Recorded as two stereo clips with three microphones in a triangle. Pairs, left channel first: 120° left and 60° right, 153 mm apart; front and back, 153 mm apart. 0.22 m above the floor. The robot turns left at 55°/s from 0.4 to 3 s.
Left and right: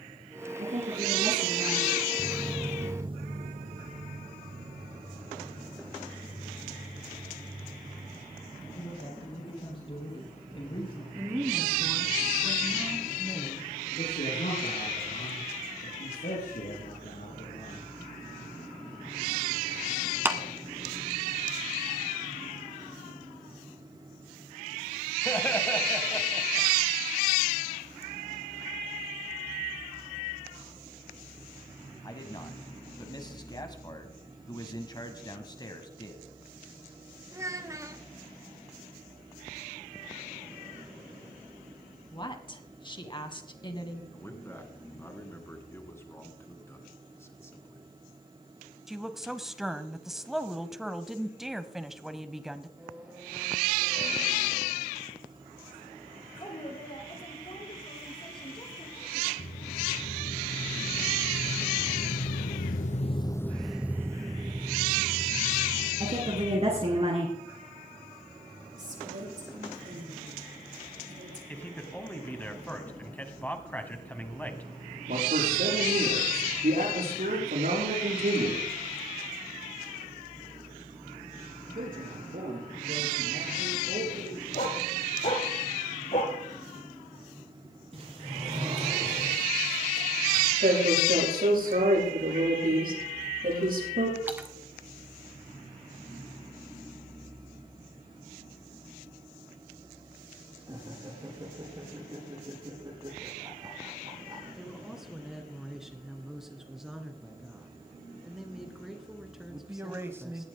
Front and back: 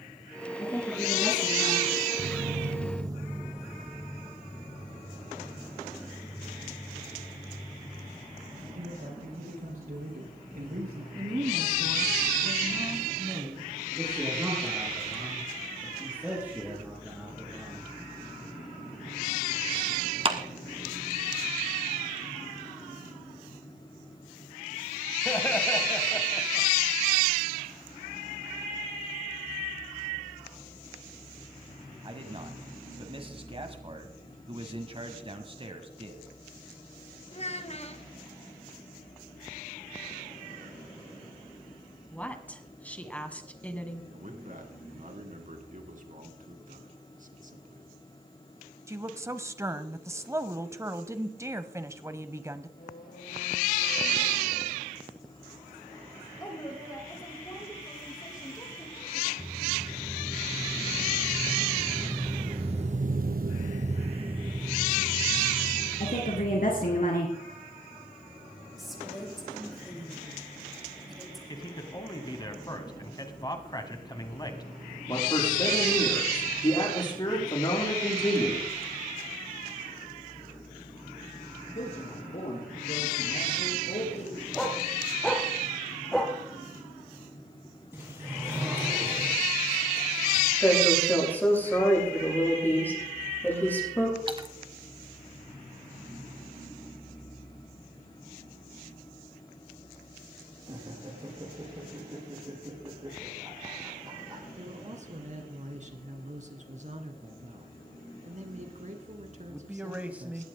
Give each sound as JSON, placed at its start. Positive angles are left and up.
{"t": 0.6, "sound": "a woman speaking", "azimuth_deg": -60, "distance_m": 4.5}
{"t": 2.2, "sound": "footsteps", "azimuth_deg": -160, "distance_m": 0.7}
{"t": 8.8, "sound": "a man speaking", "azimuth_deg": 175, "distance_m": 5.5}
{"t": 11.1, "sound": "a woman speaking", "azimuth_deg": -130, "distance_m": 2.5}
{"t": 13.9, "sound": "a man speaking", "azimuth_deg": 100, "distance_m": 6.0}
{"t": 20.2, "sound": "a clap", "azimuth_deg": -135, "distance_m": 1.6}
{"t": 25.2, "sound": "laughter", "azimuth_deg": 60, "distance_m": 1.3}
{"t": 32.0, "sound": "a man speaking", "azimuth_deg": 165, "distance_m": 1.5}
{"t": 37.3, "sound": "a child speaking", "azimuth_deg": 0, "distance_m": 1.3}
{"t": 42.1, "sound": "a woman speaking", "azimuth_deg": 75, "distance_m": 2.0}
{"t": 44.1, "sound": "a man speaking", "azimuth_deg": -170, "distance_m": 3.0}
{"t": 48.9, "sound": "a woman speaking", "azimuth_deg": -145, "distance_m": 1.0}
{"t": 52.8, "sound": "a squeak", "azimuth_deg": 20, "distance_m": 3.0}
{"t": 56.4, "sound": "a woman speaking", "azimuth_deg": 65, "distance_m": 5.0}
{"t": 59.4, "sound": "footsteps", "azimuth_deg": 95, "distance_m": 2.5}
{"t": 66.0, "sound": "a woman speaking", "azimuth_deg": -15, "distance_m": 3.0}
{"t": 68.8, "sound": "a woman speaking", "azimuth_deg": -90, "distance_m": 8.0}
{"t": 71.5, "sound": "a man speaking", "azimuth_deg": 45, "distance_m": 1.9}
{"t": 75.1, "sound": "a man speaking", "azimuth_deg": -60, "distance_m": 7.0}
{"t": 81.8, "sound": "a man speaking", "azimuth_deg": -40, "distance_m": 5.0}
{"t": 84.5, "sound": "a dog barking", "azimuth_deg": 85, "distance_m": 3.0}
{"t": 87.9, "sound": "a sliding door", "azimuth_deg": -105, "distance_m": 6.0}
{"t": 90.6, "sound": "a woman speaking", "azimuth_deg": -80, "distance_m": 9.0}
{"t": 94.3, "sound": "a splash", "azimuth_deg": -135, "distance_m": 1.7}
{"t": 100.7, "sound": "laughter", "azimuth_deg": -120, "distance_m": 6.0}
{"t": 104.6, "sound": "a woman speaking", "azimuth_deg": -145, "distance_m": 3.0}
{"t": 109.5, "sound": "a man speaking", "azimuth_deg": -110, "distance_m": 1.0}